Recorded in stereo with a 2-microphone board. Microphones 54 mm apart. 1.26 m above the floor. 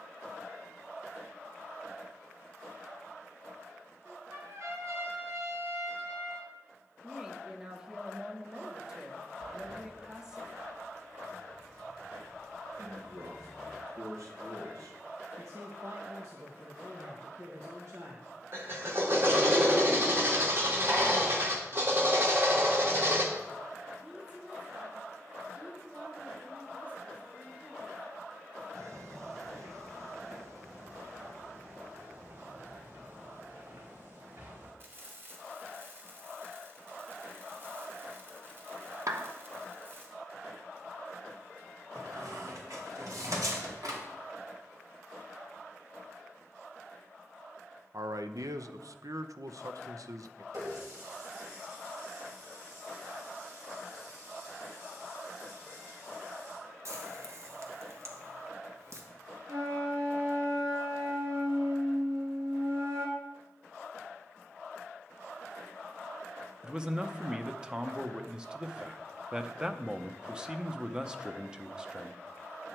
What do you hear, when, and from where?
4.0 s a trumpet: 80° right, 3.5 m
7.0 s a woman speaking: 15° right (ahead or behind), 1.6 m
9.4 s a sliding door: 5° right (ahead or behind), 1.4 m
12.8 s a man speaking: 75° right (ahead or behind), 2.5 m
15.4 s a man speaking: 60° right (ahead or behind), 1.6 m
18.5 s a drill: 45° right (ahead or behind), 1.6 m
24.0 s a woman speaking: 25° right (ahead or behind), 1.3 m
28.8 s footsteps: 60° right (ahead or behind), 2.5 m; by 34.7 s 50° right (ahead or behind), 6.5 m
34.8 s frying: 40° right (ahead or behind), 2 m
39.1 s a clap: 75° right (ahead or behind), 0.8 m
42.0 s a squeak: 85° right, 2 m
47.9 s a man speaking: 85° right, 0.7 m
50.5 s a running tap: 75° right (ahead or behind), 5 m
56.9 s frying: 60° right (ahead or behind), 1.4 m
59.5 s a flute: 60° right (ahead or behind), 2 m
66.6 s a man speaking: 15° right (ahead or behind), 0.7 m